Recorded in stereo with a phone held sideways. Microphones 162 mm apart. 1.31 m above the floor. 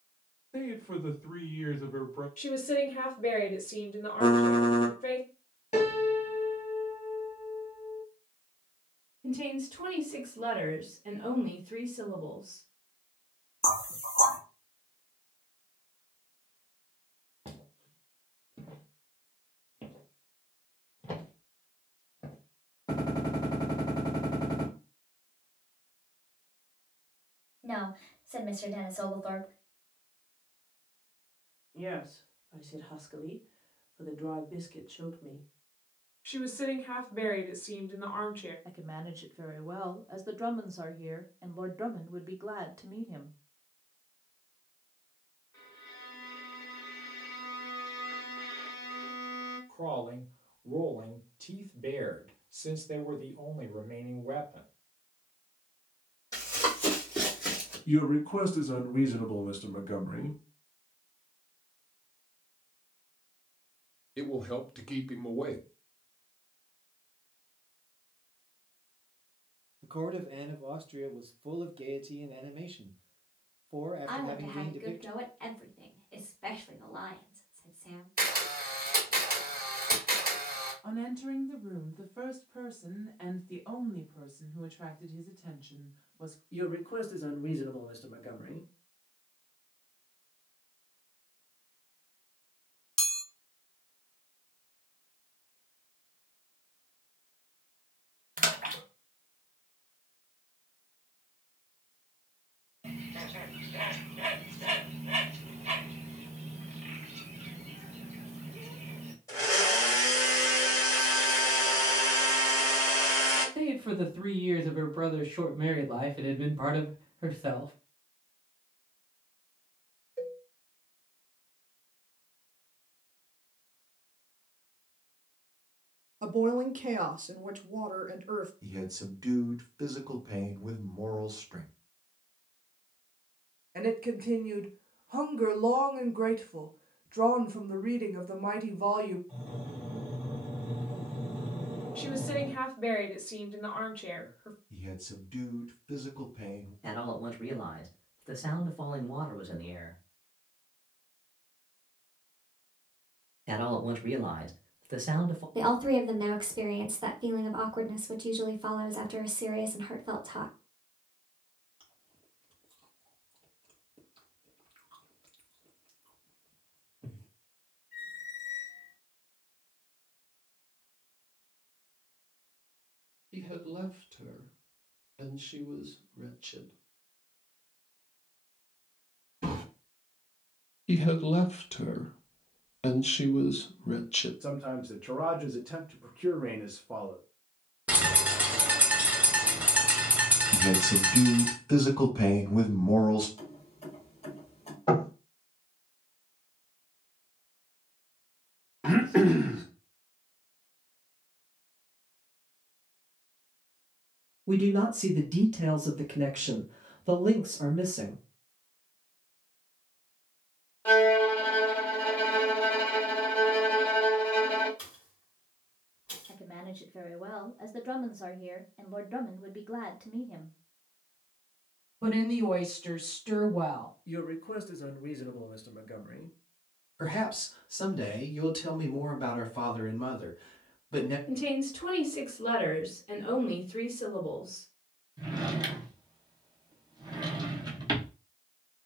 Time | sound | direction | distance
0.5 | a man speaking | 15° left (ahead or behind) | 1.6 m
2.4 | a woman speaking | 45° left (ahead or behind) | 0.6 m
4.2 | typing on a keyboard | 30° left (ahead or behind) | 0.5 m
5.7 | a piano | 50° left (ahead or behind) | 1.1 m
9.2 | a woman speaking | 50° right (ahead or behind) | 1.1 m
13.6 | knocking | 45° left (ahead or behind) | 1.4 m
17.4 | footsteps | 40° right (ahead or behind) | 1.7 m
22.9 | a gunshot | 25° left (ahead or behind) | 1.4 m
27.6 | a woman speaking | 10° right (ahead or behind) | 1.7 m
31.7 | a woman speaking | centre (ahead or behind) | 1.5 m
36.2 | a woman speaking | 10° left (ahead or behind) | 0.9 m
38.6 | a woman speaking | 20° right (ahead or behind) | 0.6 m
45.5 | a violin | 25° left (ahead or behind) | 1.2 m
49.7 | a man speaking | 60° right (ahead or behind) | 0.9 m
56.3 | running footsteps | 20° left (ahead or behind) | 2 m
57.9 | a man speaking | 50° left (ahead or behind) | 0.9 m
64.2 | a man speaking | centre (ahead or behind) | 0.8 m
69.8 | a man speaking | 35° right (ahead or behind) | 0.6 m
74.1 | a woman speaking | 5° left (ahead or behind) | 1.4 m
78.2 | a camera shutter | 65° right (ahead or behind) | 1.4 m
80.8 | a woman speaking | 5° right (ahead or behind) | 1.1 m
86.5 | a man speaking | 40° left (ahead or behind) | 1.0 m
93.0 | a chime | 5° left (ahead or behind) | 0.7 m
98.4 | a splash | 55° right (ahead or behind) | 0.6 m
102.8 | a bird | 45° right (ahead or behind) | 0.7 m
109.3 | a blender | 20° left (ahead or behind) | 1.8 m
113.5 | a man speaking | 30° right (ahead or behind) | 1.4 m
120.2 | a cowbell | 10° right (ahead or behind) | 1.7 m
126.2 | a woman speaking | 55° right (ahead or behind) | 0.5 m
128.6 | a man speaking | 25° right (ahead or behind) | 0.7 m
133.8 | a woman speaking | 65° right (ahead or behind) | 0.7 m
139.3 | breathing | 5° right (ahead or behind) | 2 m
141.9 | a woman speaking | 10° left (ahead or behind) | 1.3 m
144.7 | a man speaking | 40° left (ahead or behind) | 1.8 m
146.8 | a man speaking | 5° left (ahead or behind) | 1.4 m
153.5 | a man speaking | 55° right (ahead or behind) | 0.8 m
155.6 | a woman speaking | 30° right (ahead or behind) | 0.8 m
161.8 | chewing | 30° right (ahead or behind) | 0.9 m
167.9 | a squeak | 10° left (ahead or behind) | 1.7 m
173.3 | a woman speaking | 50° right (ahead or behind) | 1.1 m
179.4 | a drawer | 60° right (ahead or behind) | 1.3 m
180.9 | a woman speaking | 40° left (ahead or behind) | 0.5 m
184.4 | a man speaking | 5° right (ahead or behind) | 0.6 m
187.9 | a bird | 10° right (ahead or behind) | 0.5 m
190.5 | a man speaking | 25° left (ahead or behind) | 1.7 m
193.4 | keys jangling | 40° left (ahead or behind) | 0.9 m
194.9 | knocking | 30° left (ahead or behind) | 1.2 m
198.8 | throat clearing | 10° right (ahead or behind) | 0.6 m
204.5 | a man speaking | 50° right (ahead or behind) | 0.7 m
210.8 | a violin | 10° left (ahead or behind) | 0.9 m
214.8 | a pop | 10° right (ahead or behind) | 2 m
216.3 | a woman speaking | 10° right (ahead or behind) | 0.5 m
222.0 | a woman speaking | 20° right (ahead or behind) | 1.4 m
224.1 | a man speaking | 75° left (ahead or behind) | 0.5 m
227.0 | a man speaking | 30° left (ahead or behind) | 1.7 m
231.3 | a woman speaking | 40° left (ahead or behind) | 1.7 m
235.2 | a drawer | 25° right (ahead or behind) | 0.6 m